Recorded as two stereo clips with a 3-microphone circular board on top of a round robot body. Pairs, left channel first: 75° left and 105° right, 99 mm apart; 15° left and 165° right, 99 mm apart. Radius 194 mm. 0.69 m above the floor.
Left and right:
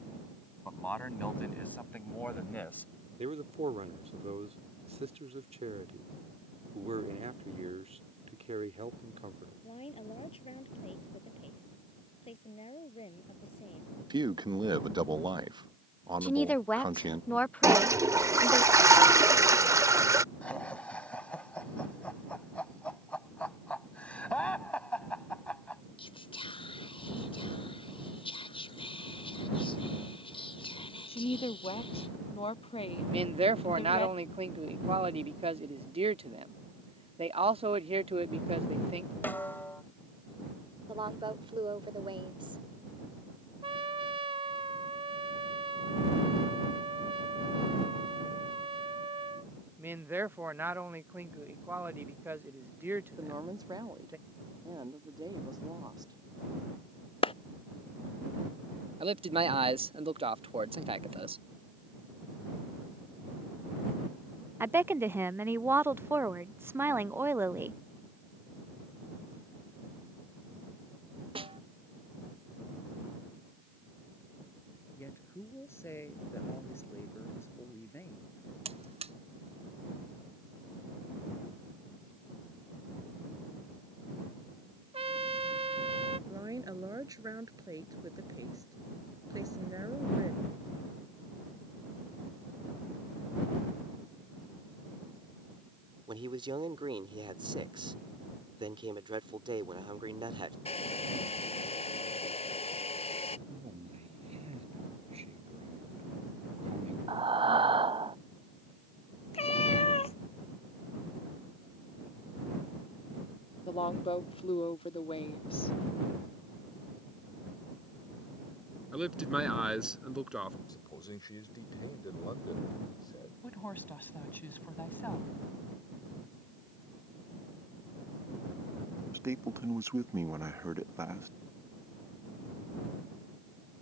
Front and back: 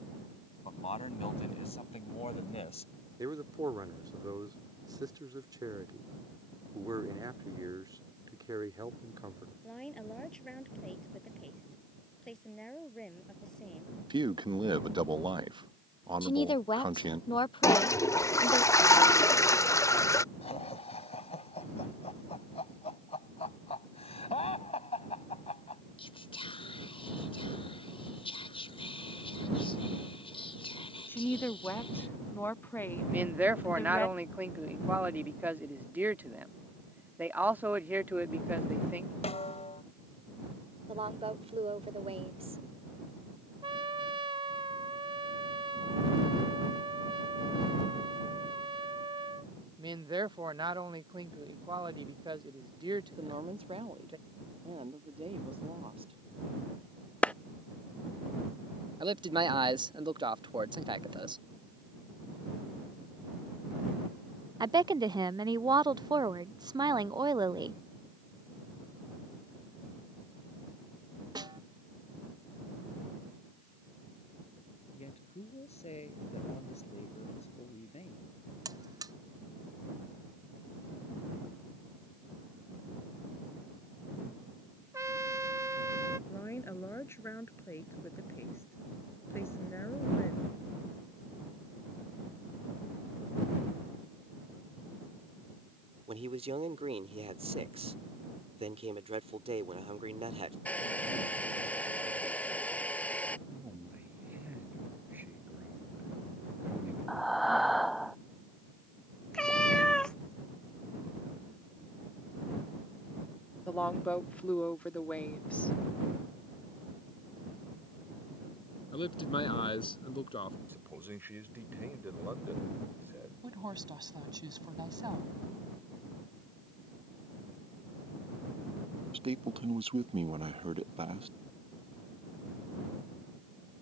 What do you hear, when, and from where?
0.7 s a man speaking: straight ahead
3.2 s a man speaking: 115° right
9.6 s a woman speaking: 100° left
14.1 s a man speaking: 140° right
16.2 s a woman speaking: straight ahead
17.6 s a toilet flushing: 45° right
20.4 s laughter: 5° right
26.0 s whispering: 45° left
31.1 s a woman speaking: 85° left
33.1 s a man speaking: 90° right
39.2 s a snare drum: straight ahead
40.9 s a woman speaking: 145° right
43.6 s a trumpet: 130° right
49.8 s a man speaking: 165° right
53.2 s a woman speaking: 155° right
57.2 s a clap: 90° left
59.0 s a man speaking: 125° right
64.6 s a woman speaking: 160° right
71.3 s a snare drum: 125° right
75.0 s a woman speaking: 10° left
78.7 s a buzzer: 110° right
84.9 s a trumpet: 105° right
86.3 s a woman speaking: 50° right
96.1 s a man speaking: 145° right
100.7 s a hair dryer: 90° left
103.5 s a man speaking: 90° right
107.1 s breathing: 75° right
109.3 s a cat meowing: 95° left
113.7 s a woman speaking: 90° left
118.9 s a man speaking: 25° right
120.7 s a man speaking: 125° left
123.4 s a woman speaking: 145° left
129.1 s a man speaking: 165° right